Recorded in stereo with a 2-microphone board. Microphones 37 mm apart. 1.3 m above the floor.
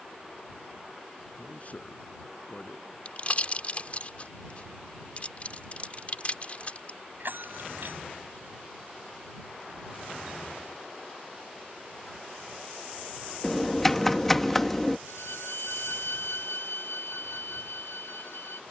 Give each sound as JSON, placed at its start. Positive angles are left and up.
{"t": 1.4, "sound": "a man speaking", "side_deg": 40}
{"t": 3.0, "sound": "a pop", "side_deg": 40}
{"t": 7.2, "sound": "a bell", "side_deg": -65}
{"t": 13.4, "sound": "typing on a keyboard", "side_deg": 10}
{"t": 15.1, "sound": "a violin", "side_deg": 75}